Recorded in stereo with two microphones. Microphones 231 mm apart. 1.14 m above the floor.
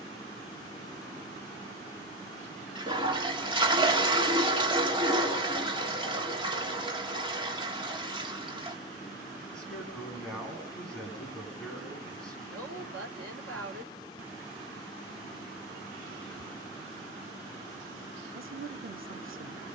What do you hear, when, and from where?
2.8 s a toilet flushing: 20° right (ahead or behind), 2.5 m
9.5 s a man speaking: 5° left (ahead or behind), 9 m
12.5 s a woman speaking: 85° right, 3 m
18.4 s a woman speaking: 60° right (ahead or behind), 1.4 m